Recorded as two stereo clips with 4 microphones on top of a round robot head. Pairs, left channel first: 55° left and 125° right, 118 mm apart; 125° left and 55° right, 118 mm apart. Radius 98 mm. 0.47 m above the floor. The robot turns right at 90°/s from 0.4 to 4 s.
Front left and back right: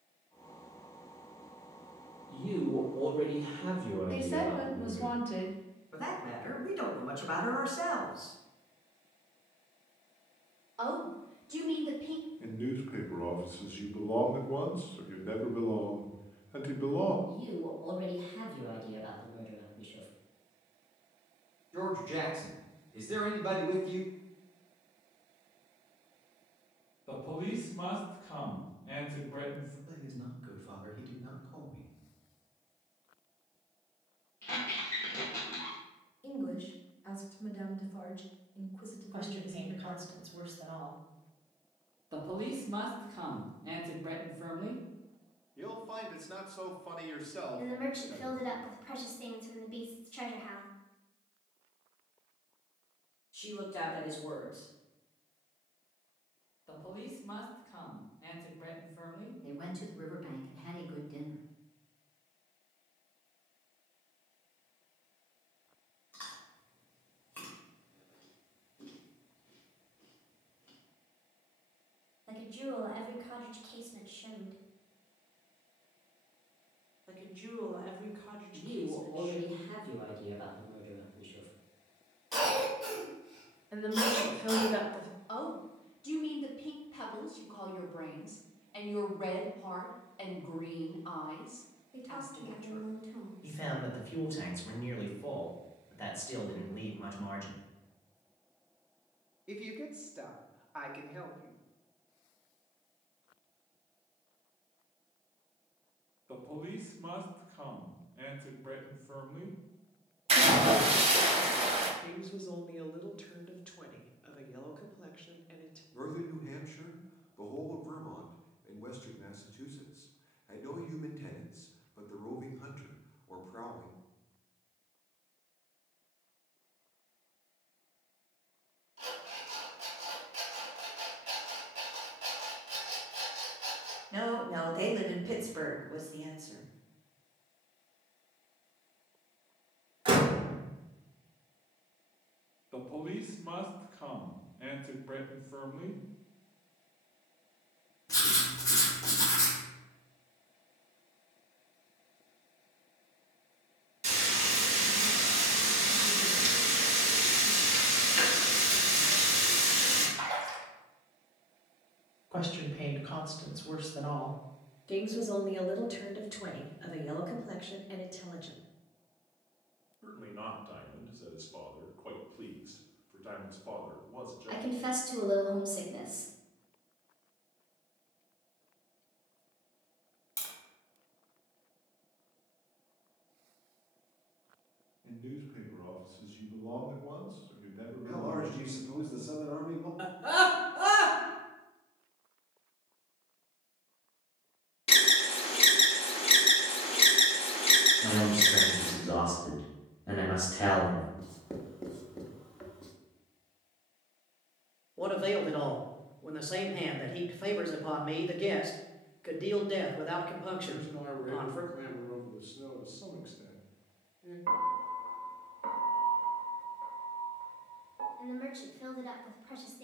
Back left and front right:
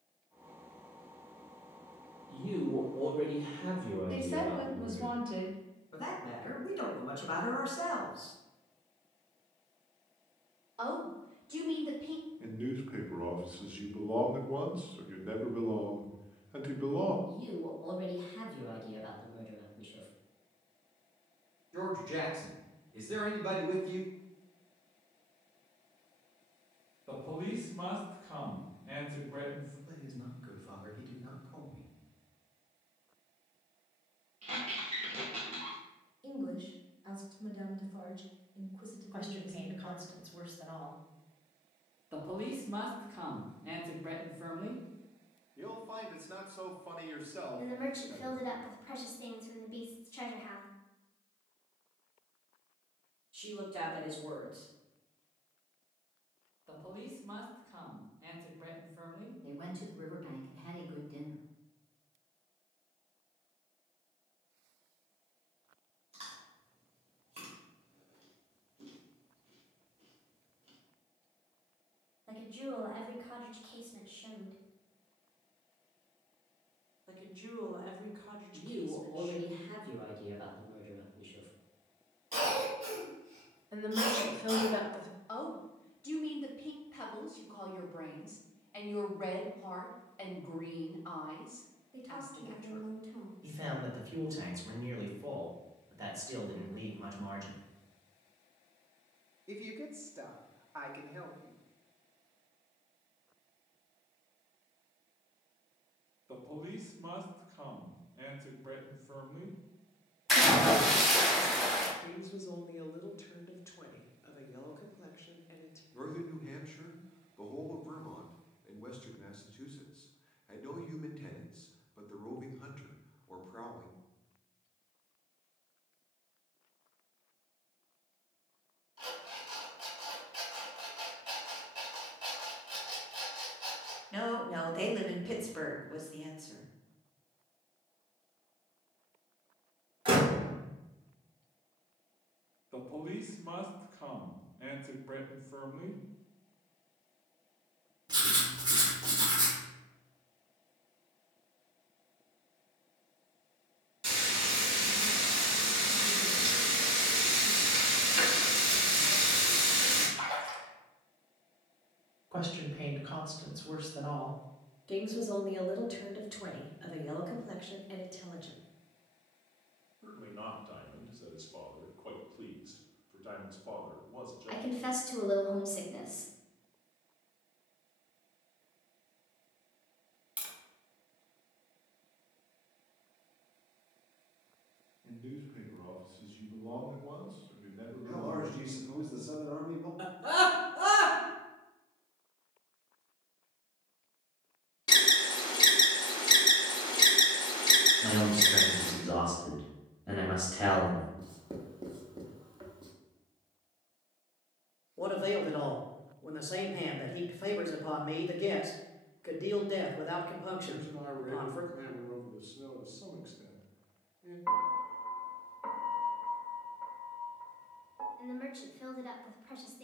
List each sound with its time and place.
2.3 s a woman speaking: 150° left, 1.9 m; by 5.1 s 55° right, 1.9 m
4.1 s a woman speaking: 20° right, 1.5 m
5.9 s a man speaking: 145° left, 1.1 m
10.8 s a woman speaking: 80° right, 2.0 m
12.4 s a man speaking: 5° left, 0.7 m
17.3 s a woman speaking: 95° right, 1.9 m
21.7 s a man speaking: 65° right, 1.8 m
27.1 s a man speaking: 5° left, 1.1 m
29.9 s a man speaking: 100° right, 1.6 m
34.4 s a squeak: 15° right, 1.0 m
36.2 s a woman speaking: 15° right, 1.3 m
39.1 s a woman speaking: 130° right, 1.2 m
42.1 s a man speaking: 115° right, 0.7 m
45.6 s a man speaking: 25° right, 0.8 m
47.6 s a woman speaking: 110° left, 1.3 m
53.3 s a woman speaking: 10° right, 1.7 m
56.7 s a man speaking: straight ahead, 1.1 m
59.4 s a woman speaking: 40° right, 1.9 m
66.1 s chewing: 20° right, 1.0 m
72.3 s a woman speaking: 85° right, 1.5 m
77.1 s a woman speaking: 55° right, 1.3 m
78.5 s a woman speaking: 90° right, 1.8 m
82.3 s a cough: 35° right, 1.9 m
83.7 s a woman speaking: 60° right, 1.0 m
85.3 s a woman speaking: 60° left, 0.8 m
91.9 s a woman speaking: 85° right, 1.4 m
93.4 s a man speaking: 5° right, 1.1 m
99.5 s a woman speaking: 60° right, 0.7 m
106.3 s a man speaking: 75° right, 0.9 m
110.3 s a splash: 145° right, 0.8 m
112.0 s a woman speaking: 120° left, 0.7 m
115.9 s a man speaking: 55° left, 0.7 m
129.0 s an alarm clock: 100° right, 1.7 m
134.1 s a woman speaking: 145° right, 0.8 m
140.1 s a door slam: 90° right, 0.8 m
142.7 s a man speaking: 70° right, 0.9 m
148.1 s writing: 5° right, 0.9 m
154.0 s frying: 100° right, 1.3 m
160.2 s a splash: 80° right, 1.1 m
162.3 s a woman speaking: 30° right, 1.9 m
164.9 s a woman speaking: 35° left, 1.4 m
170.0 s a man speaking: 60° right, 1.1 m
174.5 s a woman speaking: 150° right, 1.0 m
180.4 s tapping: 15° left, 0.8 m
185.0 s a man speaking: 85° right, 1.4 m
188.1 s a man speaking: 70° right, 0.9 m
190.0 s a scream: 55° right, 1.7 m
194.9 s an alarm: 80° left, 0.6 m
198.0 s a man speaking: 25° left, 1.2 m
201.2 s writing: 30° right, 0.7 m
205.0 s a man speaking: 125° left, 0.8 m
210.6 s a man speaking: 5° right, 0.8 m
214.5 s a piano: 135° right, 0.5 m
218.2 s a woman speaking: 120° right, 1.7 m